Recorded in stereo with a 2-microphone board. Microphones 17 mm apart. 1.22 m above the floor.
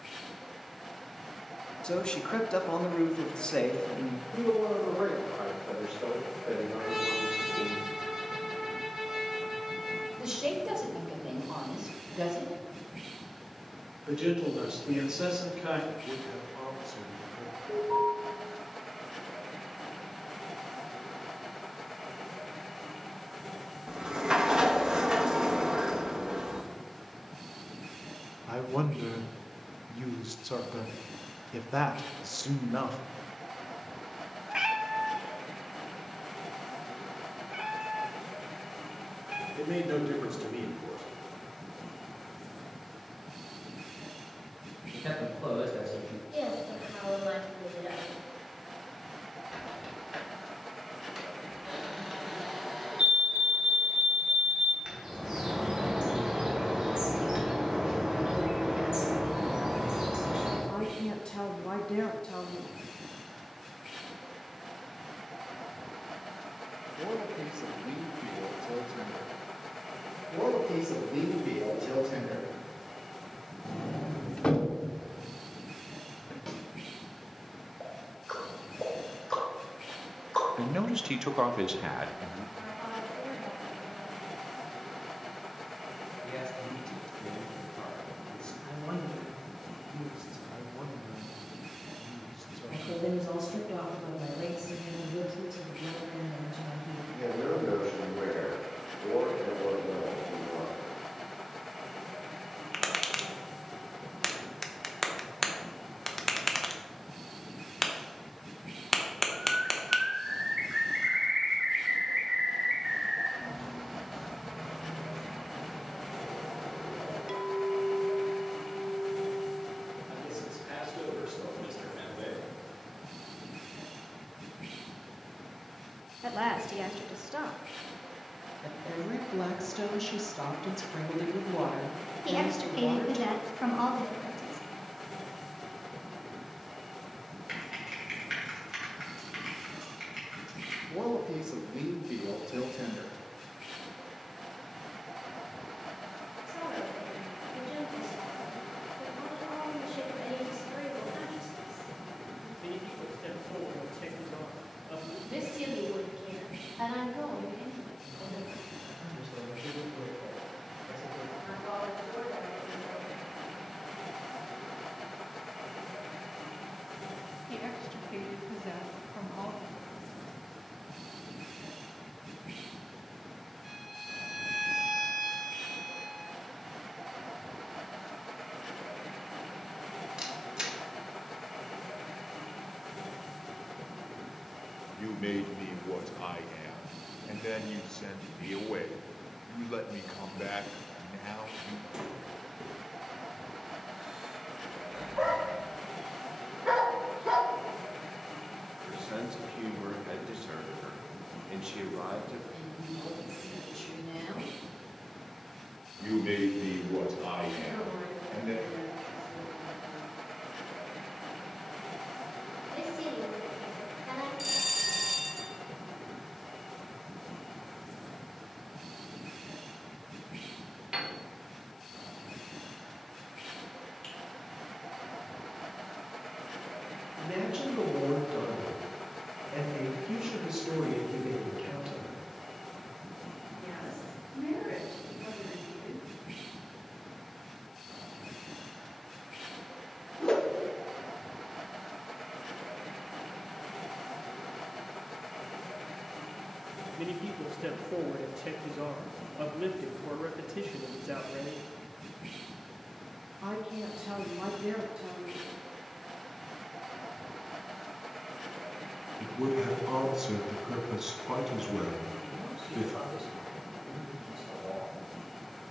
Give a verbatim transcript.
So she crept up on the roof of the safe and put it on the rail behind Featherstone, betting on the one to succeed. The shape doesn't make a thing honest, does it? The gentleness, the incessant kind would have answered her. I wonder, mused Circa, if that is soon enough. It made no difference to me, of course. You kept them closed as if you... Yes, but how am I to live it out? I can't tell you. I daren't tell you. Boil a piece of lean veal till tender. Boil a piece of lean veal till tender. I noticed he took off his hat and... I thought a tour bus would tell you. He asked me to get into the car. It's, I wonder, mused, I wonder, mused. Circa. My clothing was all stripped off above my waist and handled rigidly till the blood ran down to my heel. You had no notion where or at what level you were operating. I guess it's passed over, so, Mister Fenwick. At last, he asked her to stop. At every black stone, she stopped and sprinkled it with water. He extricated cadets from all difficulties. Boil a piece of lean veal till tender. Sorrow came, a gentle sorrow, but not at all in the shape of any disagreeable consciousness. Many people stepped forward and checked his arm. Uh, Miss Celia wouldn't care, and I'm going anyway. A thunderstorm had taken to a full, as if with... My father swore that if it was over. He extricated Cosette from all difficulties. You made me what I am, and then you sent me away. You let me come back, and now you... Her sense of humor had deserted her, and she arrived at... And you don't see the tree now? You made me what I am. Never mind, and then... That, she said blandly. Miss Celia wouldn't care, and I'm... Imagine the war done with, and a future historian giving an account of it. Yes, merit, when repeated. Many people stepped forward and checked his arm, uplifted for a repetition of his outrage. I can't tell you. I daren't tell you. It would have answered the purpose quite as well. You notice he if... dropped his hat and leaned against the wall.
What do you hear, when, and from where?
1.8 s a man speaking: 60° left (ahead or behind), 0.7 m
4.3 s a man speaking: 65° right (ahead or behind), 3 m
6.8 s a trumpet: 35° right (ahead or behind), 1.1 m
10.2 s a woman speaking: 45° right (ahead or behind), 1.4 m
14.1 s a man speaking: 55° right (ahead or behind), 1.7 m
15.9 s a man speaking: centre (ahead or behind), 1.0 m
17.7 s an alarm: 65° right (ahead or behind), 2.5 m
23.9 s a sliding door: 45° right (ahead or behind), 0.6 m
28.5 s a man speaking: centre (ahead or behind), 0.6 m
34.5 s a cat meowing: 50° right (ahead or behind), 0.6 m
39.6 s a man speaking: 40° right (ahead or behind), 1.0 m
44.9 s a man speaking: 20° right (ahead or behind), 1.5 m
46.3 s a woman speaking: 25° right (ahead or behind), 2 m
49.5 s a squeak: 20° right (ahead or behind), 1.7 m
53.0 s a fire alarm: 55° right (ahead or behind), 1.8 m
54.8 s a bird: 70° right (ahead or behind), 2 m
60.7 s a woman speaking: 65° left (ahead or behind), 0.6 m
67.0 s a man speaking: 60° right (ahead or behind), 0.8 m
70.3 s a man speaking: 65° right (ahead or behind), 3 m
73.7 s a sliding door: 80° left, 0.8 m
76.5 s a snare drum: 10° left (ahead or behind), 1.0 m
77.8 s ticking: 55° left (ahead or behind), 3 m
80.6 s a man speaking: 35° right (ahead or behind), 0.5 m
82.6 s a woman speaking: 10° right (ahead or behind), 1.9 m
86.2 s a man speaking: 60° left (ahead or behind), 1.2 m
88.6 s a man speaking: 65° right (ahead or behind), 1.6 m
90.5 s a man speaking: 5° left (ahead or behind), 0.9 m
92.7 s a woman speaking: 35° right (ahead or behind), 1.2 m
97.1 s a man speaking: 25° left (ahead or behind), 2 m
102.7 s tapping: 10° left (ahead or behind), 0.7 m
109.3 s a bird: 65° right (ahead or behind), 1.8 m
113.4 s footsteps: 20° left (ahead or behind), 1.4 m; by 117.2 s 30° right (ahead or behind), 3.5 m
117.3 s a clink: 50° right (ahead or behind), 0.5 m
120.1 s a man speaking: 65° right (ahead or behind), 3 m
126.2 s a woman speaking: 45° right (ahead or behind), 0.7 m
128.6 s a woman speaking: 5° left (ahead or behind), 1.0 m
132.2 s a woman speaking: 5° right (ahead or behind), 0.9 m
137.5 s typing on a keyboard: 40° right (ahead or behind), 3.5 m
140.9 s a man speaking: 45° right (ahead or behind), 0.9 m
146.5 s a woman speaking: 40° right (ahead or behind), 3 m
152.6 s a man speaking: 40° left (ahead or behind), 1.4 m
155.2 s a woman speaking: 80° right, 2.5 m
158.0 s a man speaking: 45° right (ahead or behind), 3 m
161.4 s a woman speaking: 5° right (ahead or behind), 3 m
167.5 s a woman speaking: 25° left (ahead or behind), 1.0 m
173.6 s a violin: 35° right (ahead or behind), 3 m
180.2 s a camera shutter: 55° right (ahead or behind), 1.0 m
185.0 s a man speaking: 35° left (ahead or behind), 0.5 m
191.9 s breathing: 40° right (ahead or behind), 0.7 m
195.2 s a dog barking: 45° right (ahead or behind), 1.3 m
198.8 s a man speaking: 45° right (ahead or behind), 0.9 m
202.5 s a woman speaking: centre (ahead or behind), 1.8 m
206.0 s a man speaking: 60° right (ahead or behind), 1.8 m
207.6 s a woman speaking: 15° left (ahead or behind), 3 m
212.7 s a woman speaking: 65° right (ahead or behind), 2.5 m
214.4 s a bell: 5° right (ahead or behind), 1.2 m
220.9 s a piano: 55° right (ahead or behind), 1.4 m
224.0 s a finger snap: 55° left (ahead or behind), 2.5 m
227.2 s a man speaking: 45° right (ahead or behind), 2 m
233.5 s a woman speaking: 35° left (ahead or behind), 3 m
240.2 s a whoosh: 60° left (ahead or behind), 1.0 m
246.9 s a man speaking: 40° right (ahead or behind), 0.5 m
253.4 s a woman speaking: 60° right (ahead or behind), 1.0 m
259.2 s a man speaking: 30° right (ahead or behind), 1.4 m
262.2 s a man speaking: 40° right (ahead or behind), 2.5 m